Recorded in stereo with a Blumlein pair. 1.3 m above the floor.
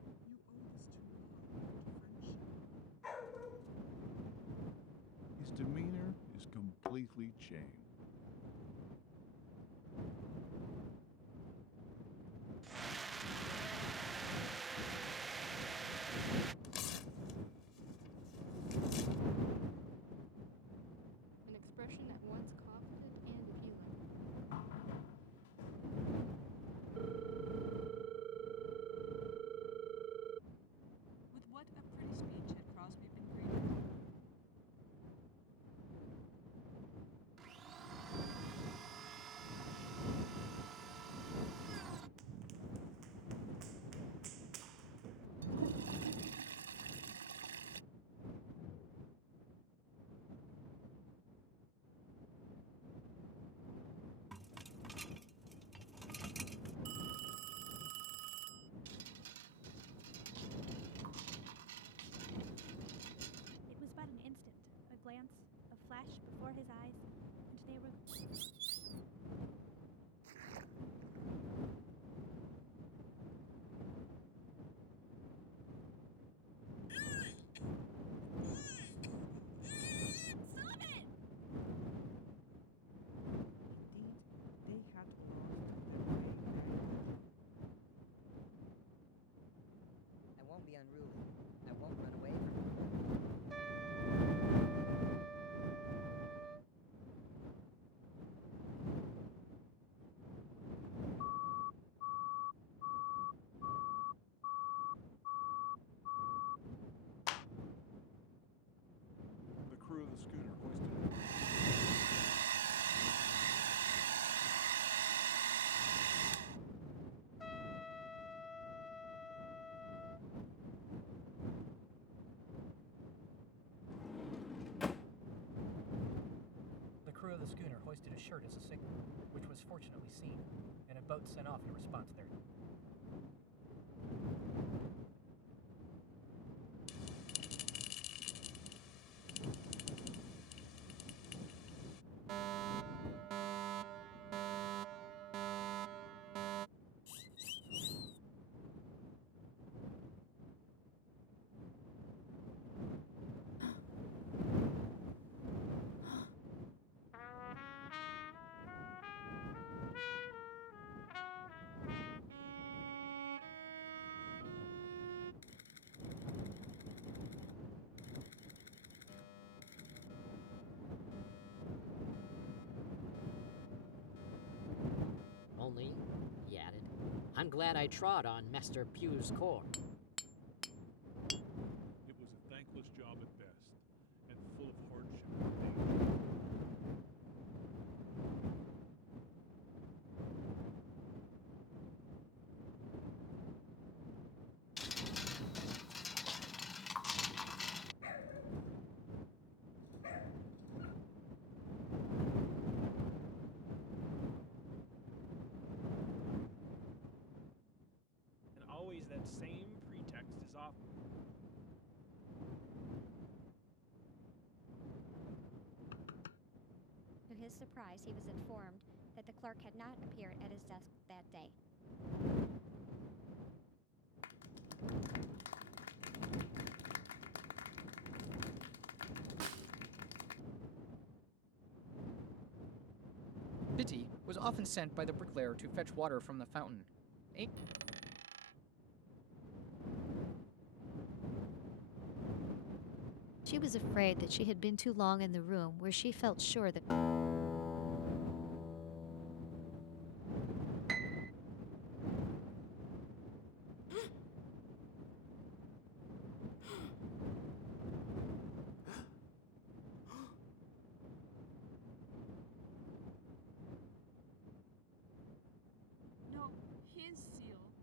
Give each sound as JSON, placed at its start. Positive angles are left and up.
{"t": 0.2, "sound": "a woman speaking", "azimuth_deg": 60}
{"t": 3.0, "sound": "a dog barking", "azimuth_deg": 15}
{"t": 5.4, "sound": "a man speaking", "azimuth_deg": 35}
{"t": 6.8, "sound": "a thud", "azimuth_deg": 30}
{"t": 12.6, "sound": "a scream", "azimuth_deg": -15}
{"t": 16.6, "sound": "tearing paper", "azimuth_deg": 35}
{"t": 21.5, "sound": "a woman speaking", "azimuth_deg": -65}
{"t": 24.5, "sound": "a running tap", "azimuth_deg": 55}
{"t": 27.0, "sound": "a ringtone", "azimuth_deg": -30}
{"t": 31.3, "sound": "a woman speaking", "azimuth_deg": 50}
{"t": 37.4, "sound": "a blender", "azimuth_deg": -25}
{"t": 42.2, "sound": "running footsteps", "azimuth_deg": -35}
{"t": 45.4, "sound": "a toilet flushing", "azimuth_deg": -65}
{"t": 48.4, "sound": "a whoosh", "azimuth_deg": 35}
{"t": 54.3, "sound": "a rattle", "azimuth_deg": -10}
{"t": 56.9, "sound": "a phone ringing", "azimuth_deg": -40}
{"t": 58.9, "sound": "dripping", "azimuth_deg": -55}
{"t": 63.7, "sound": "a woman speaking", "azimuth_deg": -50}
{"t": 68.1, "sound": "a siren", "azimuth_deg": -50}
{"t": 70.2, "sound": "footsteps", "azimuth_deg": -55}
{"t": 76.9, "sound": "a baby crying", "azimuth_deg": 60}
{"t": 80.4, "sound": "a shout", "azimuth_deg": -65}
{"t": 83.7, "sound": "a man speaking", "azimuth_deg": 65}
{"t": 90.4, "sound": "a man speaking", "azimuth_deg": 55}
{"t": 93.5, "sound": "a trumpet", "azimuth_deg": -15}
{"t": 101.2, "sound": "a siren", "azimuth_deg": 45}
{"t": 107.3, "sound": "a clap", "azimuth_deg": 40}
{"t": 109.7, "sound": "a man speaking", "azimuth_deg": 30}
{"t": 111.1, "sound": "a hair dryer", "azimuth_deg": -60}
{"t": 117.4, "sound": "a trumpet", "azimuth_deg": 10}
{"t": 123.9, "sound": "a sliding door", "azimuth_deg": 10}
{"t": 127.1, "sound": "a man speaking", "azimuth_deg": -45}
{"t": 136.9, "sound": "a bell", "azimuth_deg": 35}
{"t": 142.3, "sound": "a fire alarm", "azimuth_deg": -35}
{"t": 147.1, "sound": "a siren", "azimuth_deg": 50}
{"t": 153.6, "sound": "a gasp", "azimuth_deg": 70}
{"t": 157.1, "sound": "a trumpet", "azimuth_deg": 35}
{"t": 162.3, "sound": "a violin", "azimuth_deg": -65}
{"t": 165.4, "sound": "a camera shutter", "azimuth_deg": 70}
{"t": 169.1, "sound": "a fire alarm", "azimuth_deg": 50}
{"t": 175.6, "sound": "a man speaking", "azimuth_deg": 55}
{"t": 179.7, "sound": "hammering", "azimuth_deg": 5}
{"t": 182.1, "sound": "a man speaking", "azimuth_deg": -55}
{"t": 194.8, "sound": "dripping", "azimuth_deg": 10}
{"t": 198.0, "sound": "a dog barking", "azimuth_deg": 65}
{"t": 208.6, "sound": "a man speaking", "azimuth_deg": -10}
{"t": 215.9, "sound": "knocking", "azimuth_deg": 65}
{"t": 217.3, "sound": "a woman speaking", "azimuth_deg": -10}
{"t": 224.2, "sound": "a clap", "azimuth_deg": 65}
{"t": 229.4, "sound": "a snare drum", "azimuth_deg": -45}
{"t": 233.8, "sound": "a man speaking", "azimuth_deg": -35}
{"t": 237.6, "sound": "a dropped coin", "azimuth_deg": -65}
{"t": 243.5, "sound": "a woman speaking", "azimuth_deg": 50}
{"t": 246.9, "sound": "a guitar", "azimuth_deg": 15}
{"t": 250.9, "sound": "a piano", "azimuth_deg": -20}
{"t": 253.9, "sound": "a gasp", "azimuth_deg": 50}
{"t": 266.3, "sound": "a woman speaking", "azimuth_deg": -60}